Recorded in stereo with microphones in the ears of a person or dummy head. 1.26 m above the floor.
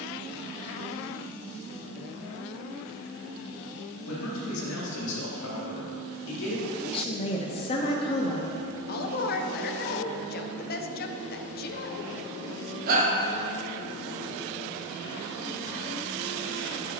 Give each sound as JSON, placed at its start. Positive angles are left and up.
{"t": 4.1, "sound": "a man speaking", "side_deg": 70, "distance_m": 2.5}
{"t": 6.7, "sound": "a woman speaking", "side_deg": 30, "distance_m": 0.7}
{"t": 8.9, "sound": "a woman speaking", "side_deg": 45, "distance_m": 0.6}
{"t": 12.9, "sound": "a shout", "side_deg": -45, "distance_m": 1.3}